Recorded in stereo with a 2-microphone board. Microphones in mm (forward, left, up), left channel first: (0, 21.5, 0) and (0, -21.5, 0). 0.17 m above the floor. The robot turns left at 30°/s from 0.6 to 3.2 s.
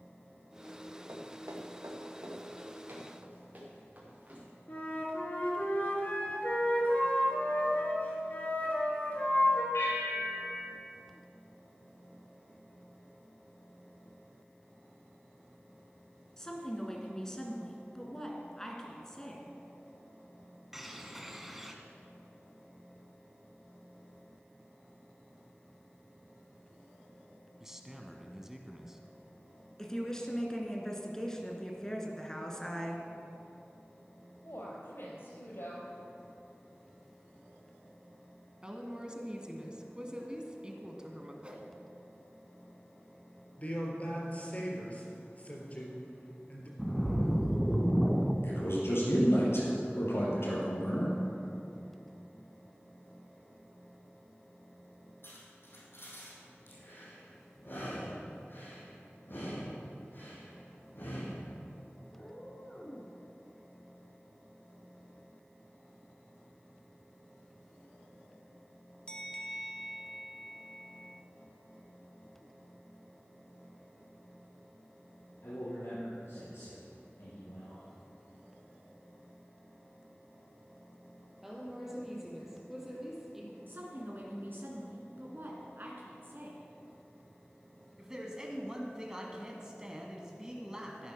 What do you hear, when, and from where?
1.1 s footsteps: 60° right (ahead or behind), 2.5 m; by 4.5 s 35° right (ahead or behind), 6 m
4.7 s a flute: 40° left (ahead or behind), 2.5 m
9.7 s a bell: 90° left, 5.5 m
16.4 s a woman speaking: 10° left (ahead or behind), 2.5 m
20.7 s a bird: 5° right (ahead or behind), 1.2 m
27.6 s a man speaking: 10° right (ahead or behind), 1.2 m
29.8 s a woman speaking: 15° left (ahead or behind), 2 m
34.4 s a woman speaking: 55° left (ahead or behind), 4.5 m
38.6 s a woman speaking: 20° right (ahead or behind), 1.6 m
41.4 s a whoosh: 25° right (ahead or behind), 1.6 m
43.6 s a man speaking: 30° left (ahead or behind), 3.5 m
46.8 s a splash: 5° right (ahead or behind), 0.8 m
48.4 s a man speaking: 65° left (ahead or behind), 4 m
55.2 s cutlery clinking: 60° left (ahead or behind), 3.5 m
56.7 s breathing: 55° left (ahead or behind), 4 m
62.1 s a cat meowing: 30° left (ahead or behind), 5 m
69.1 s a bell: 20° left (ahead or behind), 1.3 m
75.4 s a man speaking: 70° left (ahead or behind), 3.5 m
81.4 s a woman speaking: 5° right (ahead or behind), 4 m
83.7 s a woman speaking: 50° right (ahead or behind), 2 m
88.0 s a man speaking: 15° right (ahead or behind), 1.4 m